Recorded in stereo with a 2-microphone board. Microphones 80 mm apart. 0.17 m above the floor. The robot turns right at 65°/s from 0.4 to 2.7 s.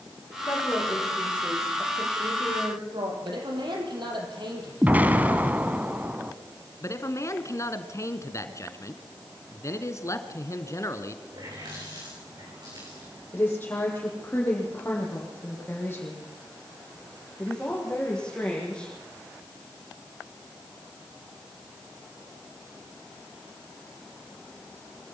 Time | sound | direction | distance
0.5 | a woman speaking | 145° left | 9.5 m
3.2 | a man speaking | 75° right (ahead or behind) | 7 m
4.8 | an explosion | 20° right (ahead or behind) | 1.1 m
6.8 | a man speaking | 40° left (ahead or behind) | 1.7 m
11.3 | a running tap | 65° right (ahead or behind) | 10 m
13.3 | a woman speaking | 25° left (ahead or behind) | 7.5 m
17.4 | a woman speaking | 10° left (ahead or behind) | 8 m